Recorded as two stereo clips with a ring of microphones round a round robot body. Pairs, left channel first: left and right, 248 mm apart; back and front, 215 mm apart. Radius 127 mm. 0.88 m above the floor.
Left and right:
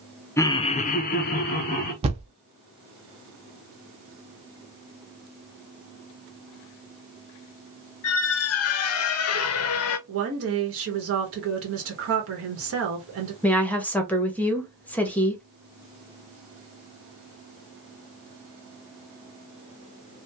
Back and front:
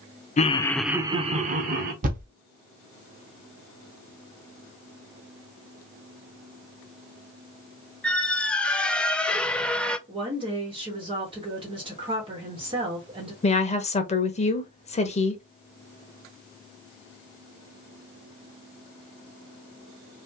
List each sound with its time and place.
0.4 s laughter: 160° left, 0.6 m; by 1.9 s 40° left, 1.0 m
2.0 s a thud: 35° right, 0.5 m
8.0 s a squeak: 95° left, 0.5 m
10.1 s a woman speaking: 65° right, 1.0 m
13.4 s a woman speaking: 170° left, 0.8 m